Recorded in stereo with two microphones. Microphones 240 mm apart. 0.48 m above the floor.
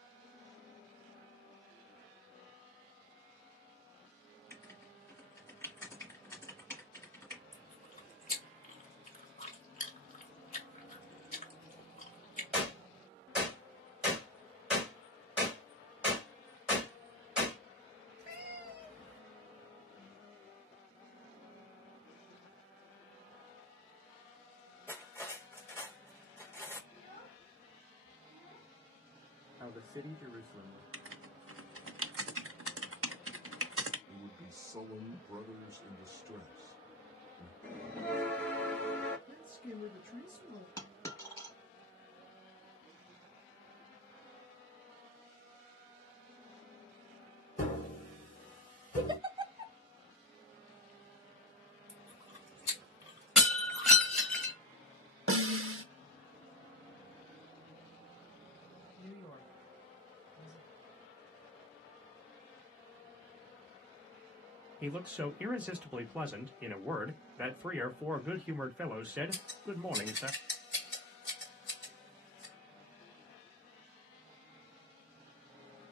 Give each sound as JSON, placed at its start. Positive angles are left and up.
{"t": 4.5, "sound": "writing", "side_deg": 10, "distance_m": 2.0}
{"t": 7.5, "sound": "chewing", "side_deg": 30, "distance_m": 1.3}
{"t": 12.5, "sound": "a gunshot", "side_deg": -5, "distance_m": 2.5}
{"t": 18.2, "sound": "a cat meowing", "side_deg": 35, "distance_m": 2.0}
{"t": 24.9, "sound": "cutlery clinking", "side_deg": 10, "distance_m": 0.9}
{"t": 26.9, "sound": "a child speaking", "side_deg": 25, "distance_m": 2.5}
{"t": 29.6, "sound": "a man speaking", "side_deg": -15, "distance_m": 0.7}
{"t": 30.9, "sound": "writing", "side_deg": -65, "distance_m": 0.5}
{"t": 34.1, "sound": "a man speaking", "side_deg": -15, "distance_m": 1.1}
{"t": 37.6, "sound": "a bell", "side_deg": 5, "distance_m": 1.5}
{"t": 39.3, "sound": "a man speaking", "side_deg": 30, "distance_m": 2.5}
{"t": 40.8, "sound": "a dropped coin", "side_deg": 15, "distance_m": 1.1}
{"t": 47.6, "sound": "tapping", "side_deg": 35, "distance_m": 1.0}
{"t": 49.0, "sound": "a giggle", "side_deg": -20, "distance_m": 0.8}
{"t": 51.9, "sound": "chewing", "side_deg": -15, "distance_m": 2.0}
{"t": 53.4, "sound": "breaking glass", "side_deg": 5, "distance_m": 1.5}
{"t": 55.3, "sound": "a snare drum", "side_deg": -65, "distance_m": 0.6}
{"t": 59.0, "sound": "a woman speaking", "side_deg": 25, "distance_m": 2.0}
{"t": 64.8, "sound": "a man speaking", "side_deg": -5, "distance_m": 0.7}
{"t": 69.3, "sound": "scissors", "side_deg": 50, "distance_m": 1.1}